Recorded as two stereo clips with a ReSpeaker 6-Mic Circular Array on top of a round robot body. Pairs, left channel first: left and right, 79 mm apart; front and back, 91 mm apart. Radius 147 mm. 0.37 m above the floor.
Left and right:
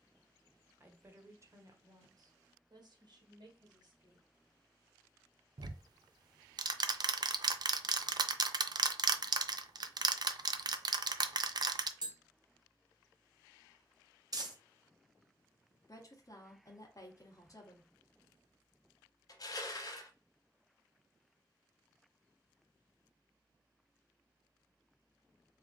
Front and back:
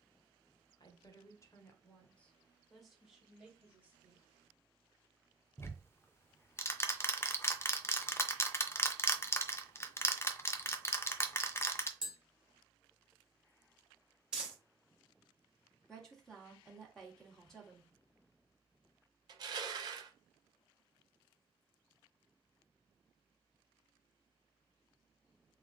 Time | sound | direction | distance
0.8 | a woman speaking | 30° right | 1.2 m
5.6 | ticking | 65° right | 0.5 m
12.0 | tapping | 100° right | 2 m
14.3 | crumpling | 100° right | 2 m
15.9 | a woman speaking | 80° left | 1.1 m
19.3 | crushing | 130° left | 0.6 m